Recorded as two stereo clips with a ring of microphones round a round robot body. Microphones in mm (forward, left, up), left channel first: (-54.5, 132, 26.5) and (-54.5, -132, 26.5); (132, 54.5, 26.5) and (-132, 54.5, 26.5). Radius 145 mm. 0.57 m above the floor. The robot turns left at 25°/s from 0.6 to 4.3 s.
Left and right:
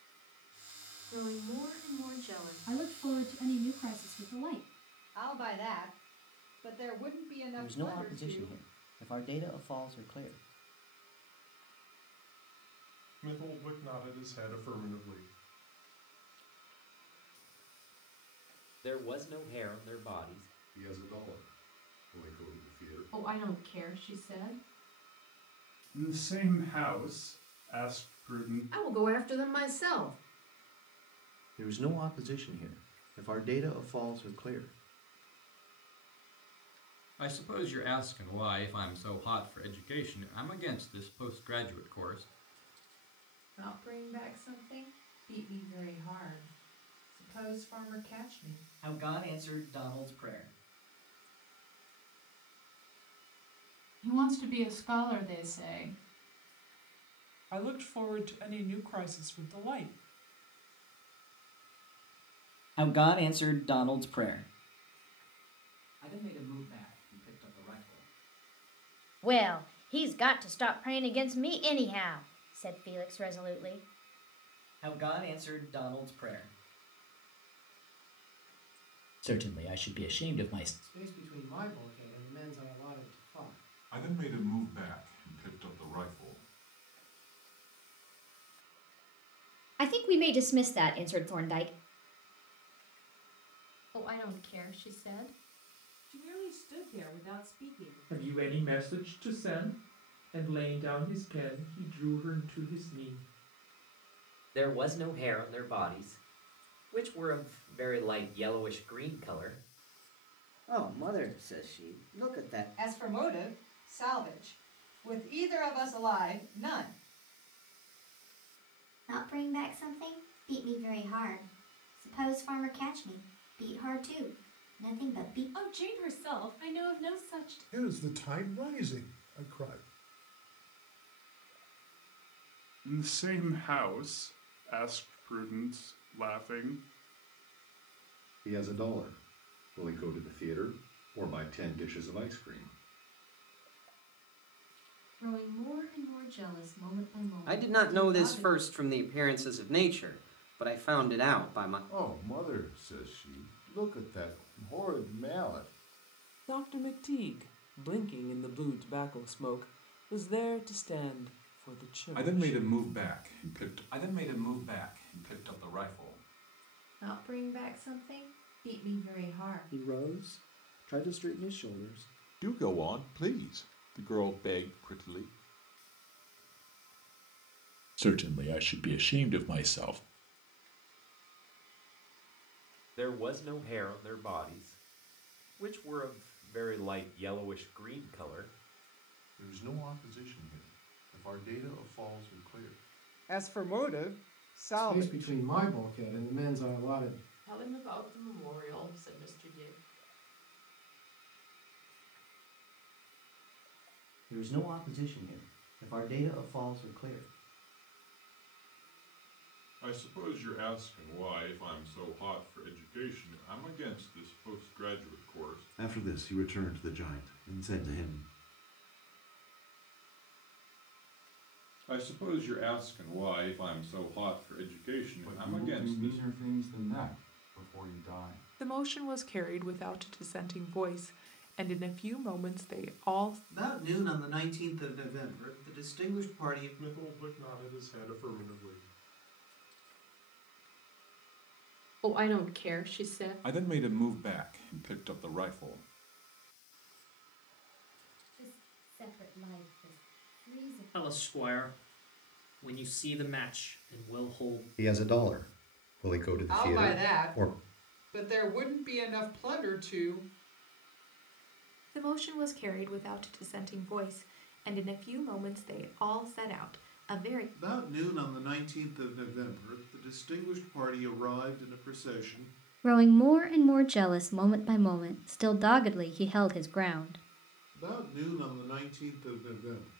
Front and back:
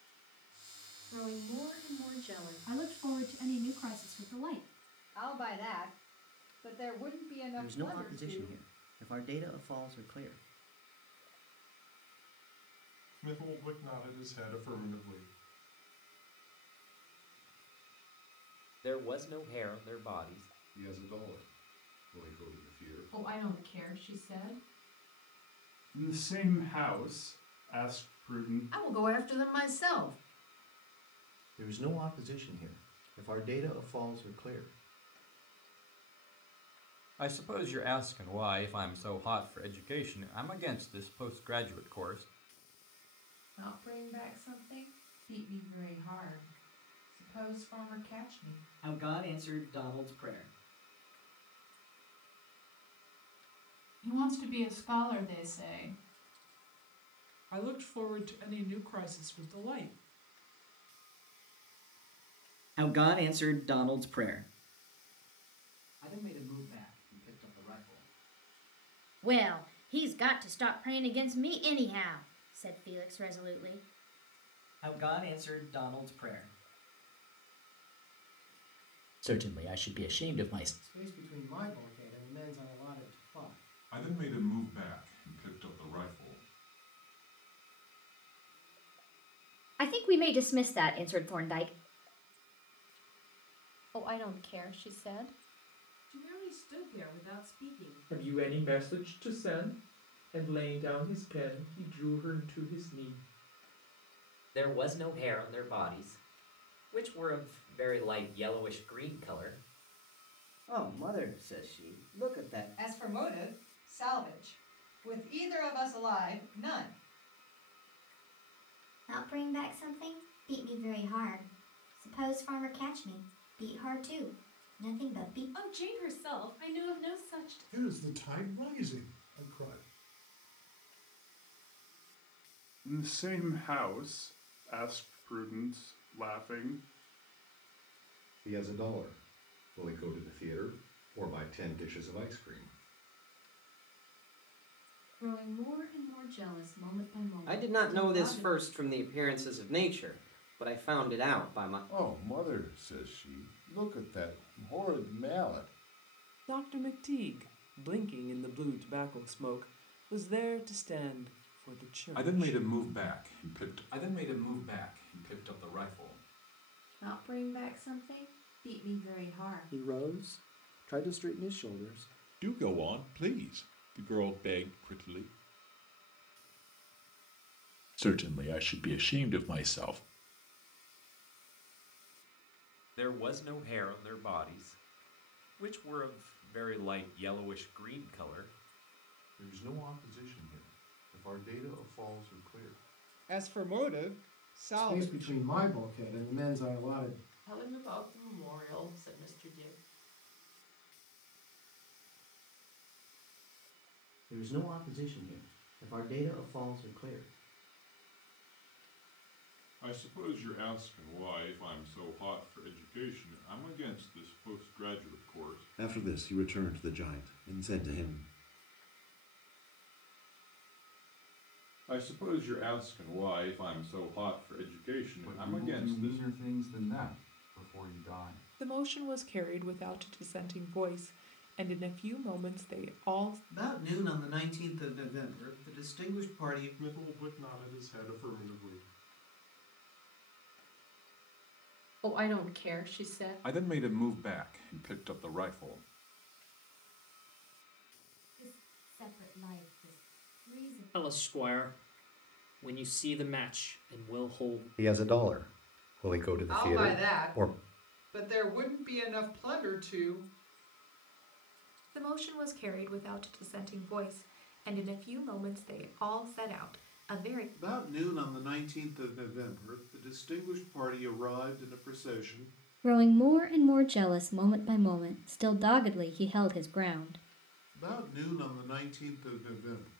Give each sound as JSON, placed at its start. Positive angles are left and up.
{"t": 1.1, "sound": "a woman speaking", "azimuth_deg": -30, "distance_m": 2.5}
{"t": 2.7, "sound": "a woman speaking", "azimuth_deg": 0, "distance_m": 5.5}
{"t": 5.2, "sound": "a woman speaking", "azimuth_deg": -80, "distance_m": 1.2}
{"t": 7.6, "sound": "a man speaking", "azimuth_deg": 155, "distance_m": 0.8}
{"t": 13.2, "sound": "a man speaking", "azimuth_deg": -35, "distance_m": 2.5}
{"t": 18.8, "sound": "a man speaking", "azimuth_deg": 55, "distance_m": 1.0}
{"t": 20.8, "sound": "a man speaking", "azimuth_deg": -50, "distance_m": 4.5}
{"t": 23.1, "sound": "a woman speaking", "azimuth_deg": -65, "distance_m": 5.5}
{"t": 25.9, "sound": "a man speaking", "azimuth_deg": -35, "distance_m": 3.0}
{"t": 28.7, "sound": "a woman speaking", "azimuth_deg": -35, "distance_m": 1.8}
{"t": 31.6, "sound": "a man speaking", "azimuth_deg": -120, "distance_m": 1.6}
{"t": 37.2, "sound": "a man speaking", "azimuth_deg": 105, "distance_m": 1.1}
{"t": 43.6, "sound": "a woman speaking", "azimuth_deg": -40, "distance_m": 2.5}
{"t": 48.8, "sound": "a man speaking", "azimuth_deg": -60, "distance_m": 5.5}
{"t": 54.0, "sound": "a woman speaking", "azimuth_deg": -80, "distance_m": 4.0}
{"t": 57.5, "sound": "a woman speaking", "azimuth_deg": -145, "distance_m": 1.8}
{"t": 62.8, "sound": "a man speaking", "azimuth_deg": 155, "distance_m": 0.9}
{"t": 66.0, "sound": "a man speaking", "azimuth_deg": -65, "distance_m": 5.0}
{"t": 69.2, "sound": "a woman speaking", "azimuth_deg": 175, "distance_m": 1.0}
{"t": 74.8, "sound": "a man speaking", "azimuth_deg": -35, "distance_m": 2.5}
{"t": 79.2, "sound": "a man speaking", "azimuth_deg": 115, "distance_m": 0.9}
{"t": 80.8, "sound": "a man speaking", "azimuth_deg": -55, "distance_m": 3.5}
{"t": 83.9, "sound": "a man speaking", "azimuth_deg": -50, "distance_m": 3.5}
{"t": 89.8, "sound": "a woman speaking", "azimuth_deg": -80, "distance_m": 1.2}
{"t": 93.9, "sound": "a woman speaking", "azimuth_deg": 80, "distance_m": 0.9}
{"t": 96.1, "sound": "a woman speaking", "azimuth_deg": -55, "distance_m": 6.0}
{"t": 98.1, "sound": "a woman speaking", "azimuth_deg": -55, "distance_m": 1.8}
{"t": 104.5, "sound": "a man speaking", "azimuth_deg": -50, "distance_m": 2.5}
{"t": 110.7, "sound": "a man speaking", "azimuth_deg": -120, "distance_m": 1.4}
{"t": 112.8, "sound": "a woman speaking", "azimuth_deg": -65, "distance_m": 5.0}
{"t": 119.1, "sound": "a woman speaking", "azimuth_deg": -55, "distance_m": 4.5}
{"t": 125.5, "sound": "a woman speaking", "azimuth_deg": -55, "distance_m": 5.5}
{"t": 127.7, "sound": "a man speaking", "azimuth_deg": -145, "distance_m": 2.5}
{"t": 132.8, "sound": "a man speaking", "azimuth_deg": -85, "distance_m": 1.1}
{"t": 138.4, "sound": "a man speaking", "azimuth_deg": -120, "distance_m": 1.6}
{"t": 145.2, "sound": "a woman speaking", "azimuth_deg": -65, "distance_m": 5.0}
{"t": 147.5, "sound": "a man speaking", "azimuth_deg": -115, "distance_m": 1.3}
{"t": 151.9, "sound": "a man speaking", "azimuth_deg": 45, "distance_m": 1.1}
{"t": 156.5, "sound": "a woman speaking", "azimuth_deg": 140, "distance_m": 0.7}
{"t": 162.2, "sound": "a man speaking", "azimuth_deg": -60, "distance_m": 1.5}
{"t": 163.9, "sound": "a man speaking", "azimuth_deg": -60, "distance_m": 2.5}
{"t": 167.0, "sound": "a woman speaking", "azimuth_deg": -70, "distance_m": 1.6}
{"t": 169.7, "sound": "a man speaking", "azimuth_deg": 75, "distance_m": 0.7}
{"t": 172.4, "sound": "a man speaking", "azimuth_deg": 155, "distance_m": 0.7}
{"t": 178.0, "sound": "a man speaking", "azimuth_deg": -85, "distance_m": 0.6}
{"t": 183.0, "sound": "a man speaking", "azimuth_deg": -5, "distance_m": 1.1}
{"t": 189.4, "sound": "a man speaking", "azimuth_deg": -100, "distance_m": 2.0}
{"t": 193.3, "sound": "a woman speaking", "azimuth_deg": 160, "distance_m": 0.6}
{"t": 194.8, "sound": "a man speaking", "azimuth_deg": -55, "distance_m": 5.5}
{"t": 197.5, "sound": "a woman speaking", "azimuth_deg": -50, "distance_m": 4.5}
{"t": 204.3, "sound": "a man speaking", "azimuth_deg": -105, "distance_m": 1.7}
{"t": 209.8, "sound": "a man speaking", "azimuth_deg": -50, "distance_m": 4.5}
{"t": 215.8, "sound": "a man speaking", "azimuth_deg": 25, "distance_m": 1.4}
{"t": 221.9, "sound": "a man speaking", "azimuth_deg": -100, "distance_m": 1.3}
{"t": 225.2, "sound": "a man speaking", "azimuth_deg": -70, "distance_m": 4.0}
{"t": 228.6, "sound": "a woman speaking", "azimuth_deg": 175, "distance_m": 0.7}
{"t": 233.5, "sound": "a man speaking", "azimuth_deg": -50, "distance_m": 4.0}
{"t": 236.8, "sound": "a man speaking", "azimuth_deg": -45, "distance_m": 5.0}
{"t": 242.0, "sound": "a woman speaking", "azimuth_deg": -135, "distance_m": 1.4}
{"t": 243.4, "sound": "a man speaking", "azimuth_deg": -100, "distance_m": 0.7}
{"t": 248.4, "sound": "a woman speaking", "azimuth_deg": -30, "distance_m": 2.5}
{"t": 250.9, "sound": "a man speaking", "azimuth_deg": 45, "distance_m": 1.1}
{"t": 254.8, "sound": "a man speaking", "azimuth_deg": 100, "distance_m": 0.9}
{"t": 256.5, "sound": "a woman speaking", "azimuth_deg": -140, "distance_m": 2.5}
{"t": 261.9, "sound": "a woman speaking", "azimuth_deg": -150, "distance_m": 1.7}
{"t": 267.6, "sound": "a man speaking", "azimuth_deg": -95, "distance_m": 1.5}
{"t": 272.8, "sound": "a woman speaking", "azimuth_deg": -175, "distance_m": 0.6}
{"t": 277.8, "sound": "a man speaking", "azimuth_deg": -20, "distance_m": 1.2}